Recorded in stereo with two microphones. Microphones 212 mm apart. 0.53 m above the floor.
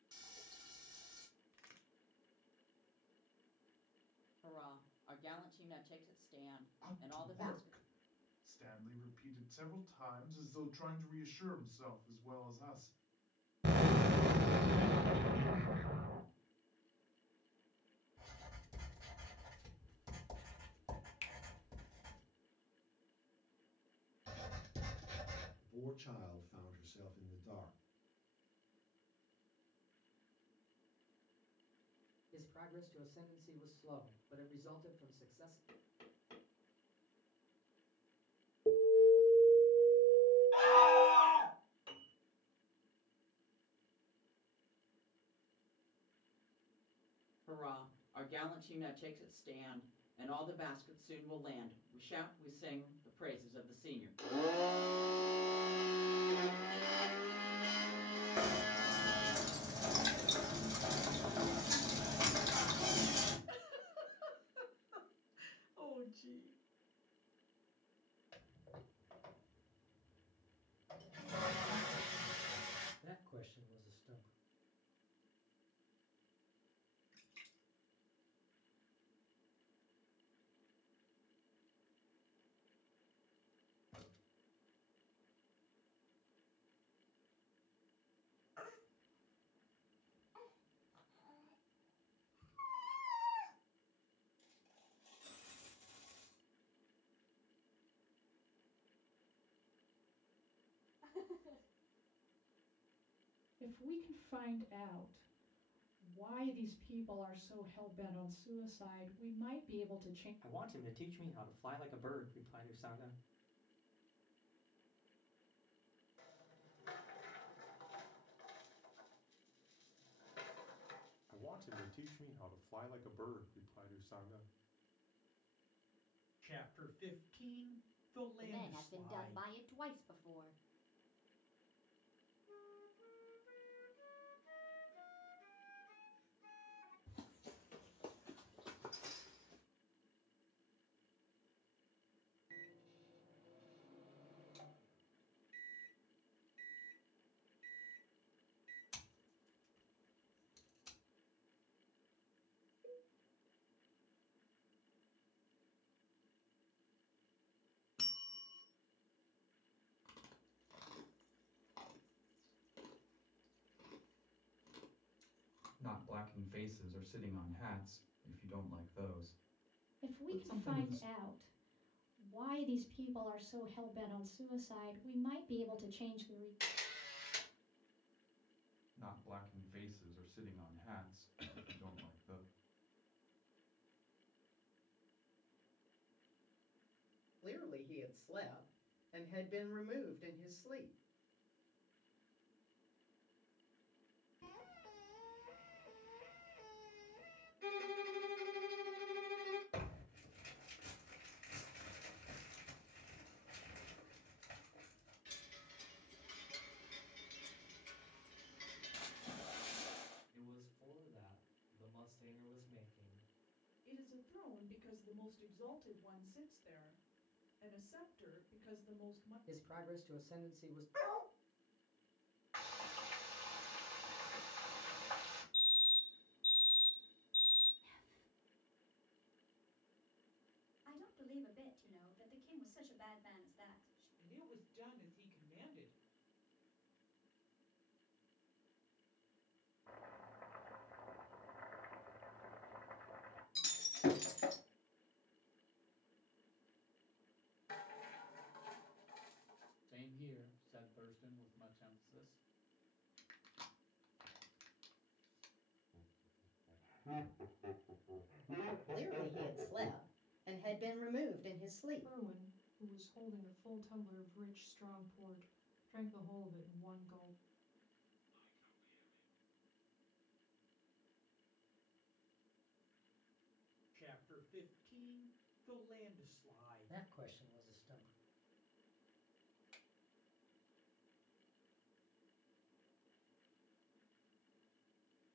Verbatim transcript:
Hurrah! Our gallant team now takes its stand, Up and all to the fast work, Stanley repeated several times as though trying to reassure himself as well as us. The poor child found herself in the dark. His progress to ascendancy was slow, but it resulted from success. Hurrah! Our gallant team now takes its stand, and all the baskets soon will land. We shout, we sing the praises of the senior. Oh, gee. That question was a stumper. If we can find out why these people are so hell-bent on suicide, we might be able to change. I want him to teach me how to fly like a bird, replied Usanga. I want him to teach me how to fly like a bird, replied Usanga. Chapter fifteen, The Landslide. The men have been done by it twice before. Not blacking faces or sitting on hats, if you don't like those. If we but can find out why these people are so hell-bent on suicide, we might be able to change the re- Not blacking faces or sitting on hats, if you don't like those. Clearly he had slept and had been removed in his sleep. It was for that the Mustanger was making. It is a throne because the most exalted one sits there, and a scepter because the most... Mu- His progress to ascendancy was... I don't believe a bit, you know, that the king was such a bad man as that. And it was done as he commanded. Same here, said Thurston with much emphasis. Clearly he had slept and had been removed in his sleep. Irwin, who was holding a full tumbler of rich, strong port, drank the whole of it in one gulp. Chapter fifteen, The Landslide. That question was a stumper.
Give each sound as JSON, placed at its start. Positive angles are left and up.
{"t": 0.1, "sound": "frying", "side_deg": -20, "distance_m": 0.8}
{"t": 1.5, "sound": "a crack", "side_deg": -10, "distance_m": 0.7}
{"t": 4.4, "sound": "a woman speaking", "side_deg": 20, "distance_m": 0.7}
{"t": 6.8, "sound": "a man speaking", "side_deg": 5, "distance_m": 2.5}
{"t": 13.6, "sound": "an explosion", "side_deg": -60, "distance_m": 0.5}
{"t": 18.2, "sound": "writing", "side_deg": -20, "distance_m": 2.0}
{"t": 21.2, "sound": "a finger snap", "side_deg": 35, "distance_m": 0.6}
{"t": 24.3, "sound": "writing", "side_deg": -30, "distance_m": 1.6}
{"t": 25.6, "sound": "a man speaking", "side_deg": 45, "distance_m": 1.0}
{"t": 32.3, "sound": "a man speaking", "side_deg": 20, "distance_m": 1.6}
{"t": 35.7, "sound": "knocking", "side_deg": 20, "distance_m": 1.8}
{"t": 38.7, "sound": "an alarm", "side_deg": 40, "distance_m": 1.2}
{"t": 40.5, "sound": "a scream", "side_deg": 0, "distance_m": 2.5}
{"t": 41.9, "sound": "a piano", "side_deg": -25, "distance_m": 1.1}
{"t": 47.5, "sound": "a woman speaking", "side_deg": 25, "distance_m": 1.0}
{"t": 54.2, "sound": "a blender", "side_deg": 10, "distance_m": 1.0}
{"t": 58.4, "sound": "knocking", "side_deg": -20, "distance_m": 0.8}
{"t": 63.5, "sound": "a giggle", "side_deg": -20, "distance_m": 2.5}
{"t": 68.3, "sound": "a toilet flushing", "side_deg": 10, "distance_m": 2.0}
{"t": 73.0, "sound": "a man speaking", "side_deg": -25, "distance_m": 0.9}
{"t": 77.1, "sound": "a splash", "side_deg": -10, "distance_m": 1.1}
{"t": 83.9, "sound": "a crack", "side_deg": 0, "distance_m": 0.6}
{"t": 88.6, "sound": "a baby crying", "side_deg": 5, "distance_m": 1.1}
{"t": 94.4, "sound": "a dropped coin", "side_deg": 35, "distance_m": 1.1}
{"t": 101.0, "sound": "laughter", "side_deg": -10, "distance_m": 0.6}
{"t": 103.6, "sound": "a woman speaking", "side_deg": -35, "distance_m": 2.0}
{"t": 110.4, "sound": "a man speaking", "side_deg": 25, "distance_m": 0.8}
{"t": 116.2, "sound": "a rattle", "side_deg": 70, "distance_m": 0.5}
{"t": 121.3, "sound": "a man speaking", "side_deg": 20, "distance_m": 0.7}
{"t": 126.4, "sound": "a man speaking", "side_deg": 5, "distance_m": 2.0}
{"t": 128.4, "sound": "a woman speaking", "side_deg": 25, "distance_m": 0.6}
{"t": 132.5, "sound": "a flute", "side_deg": 70, "distance_m": 1.1}
{"t": 137.1, "sound": "running footsteps", "side_deg": 65, "distance_m": 1.1}
{"t": 142.5, "sound": "a microwave", "side_deg": -30, "distance_m": 1.0}
{"t": 148.9, "sound": "scissors", "side_deg": 0, "distance_m": 1.3}
{"t": 152.8, "sound": "a cowbell", "side_deg": -10, "distance_m": 1.8}
{"t": 158.0, "sound": "a bell", "side_deg": 0, "distance_m": 0.9}
{"t": 160.1, "sound": "chewing", "side_deg": 20, "distance_m": 0.7}
{"t": 165.8, "sound": "a man speaking", "side_deg": 5, "distance_m": 2.0}
{"t": 170.0, "sound": "a woman speaking", "side_deg": -30, "distance_m": 0.7}
{"t": 176.6, "sound": "a camera shutter", "side_deg": 50, "distance_m": 1.2}
{"t": 179.0, "sound": "a man speaking", "side_deg": -5, "distance_m": 1.1}
{"t": 181.4, "sound": "a cough", "side_deg": -30, "distance_m": 0.8}
{"t": 187.4, "sound": "a woman speaking", "side_deg": 30, "distance_m": 1.5}
{"t": 194.4, "sound": "a squeak", "side_deg": 45, "distance_m": 0.7}
{"t": 197.6, "sound": "a violin", "side_deg": -55, "distance_m": 0.7}
{"t": 199.7, "sound": "tearing paper", "side_deg": 60, "distance_m": 1.6}
{"t": 205.2, "sound": "a chime", "side_deg": -40, "distance_m": 1.9}
{"t": 208.9, "sound": "a splash", "side_deg": 30, "distance_m": 0.8}
{"t": 210.3, "sound": "a man speaking", "side_deg": -20, "distance_m": 2.0}
{"t": 213.8, "sound": "a woman speaking", "side_deg": 45, "distance_m": 1.7}
{"t": 219.5, "sound": "a man speaking", "side_deg": -15, "distance_m": 0.7}
{"t": 220.9, "sound": "a dog barking", "side_deg": -10, "distance_m": 2.5}
{"t": 222.5, "sound": "frying", "side_deg": -10, "distance_m": 2.0}
{"t": 225.5, "sound": "a fire alarm", "side_deg": 15, "distance_m": 1.8}
{"t": 227.8, "sound": "whispering", "side_deg": -45, "distance_m": 1.0}
{"t": 230.8, "sound": "a woman speaking", "side_deg": 0, "distance_m": 2.5}
{"t": 234.2, "sound": "a woman speaking", "side_deg": -30, "distance_m": 2.0}
{"t": 239.9, "sound": "chopping", "side_deg": 10, "distance_m": 0.6}
{"t": 243.6, "sound": "breaking glass", "side_deg": 70, "distance_m": 1.2}
{"t": 247.7, "sound": "a rattle", "side_deg": 50, "distance_m": 0.7}
{"t": 249.9, "sound": "a man speaking", "side_deg": 20, "distance_m": 1.2}
{"t": 253.2, "sound": "crushing", "side_deg": -25, "distance_m": 0.7}
{"t": 255.9, "sound": "laughter", "side_deg": -35, "distance_m": 1.4}
{"t": 258.9, "sound": "a woman speaking", "side_deg": -30, "distance_m": 0.7}
{"t": 262.0, "sound": "a woman speaking", "side_deg": 35, "distance_m": 1.5}
{"t": 268.3, "sound": "whispering", "side_deg": -30, "distance_m": 2.5}
{"t": 273.9, "sound": "a man speaking", "side_deg": 10, "distance_m": 1.0}
{"t": 276.9, "sound": "a man speaking", "side_deg": -20, "distance_m": 0.9}
{"t": 279.7, "sound": "a finger snap", "side_deg": -5, "distance_m": 2.5}